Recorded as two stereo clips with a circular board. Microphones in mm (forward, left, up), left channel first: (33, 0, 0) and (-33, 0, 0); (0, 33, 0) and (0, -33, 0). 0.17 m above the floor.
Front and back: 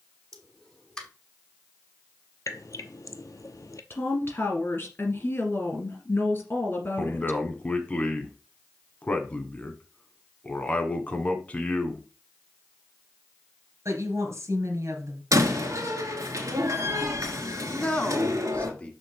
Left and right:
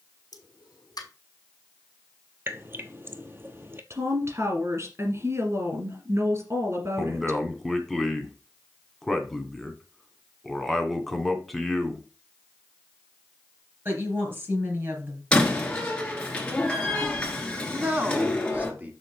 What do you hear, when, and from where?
0.3 s a pop: 80° left, 1.4 m
2.5 s dripping: 35° right, 0.7 m
3.9 s a woman speaking: 50° right, 2.5 m
7.0 s a man speaking: 5° left, 1.4 m
13.8 s a woman speaking: 145° right, 3 m
15.3 s a door slam: 160° left, 1.8 m
17.7 s a man speaking: 50° right, 1.5 m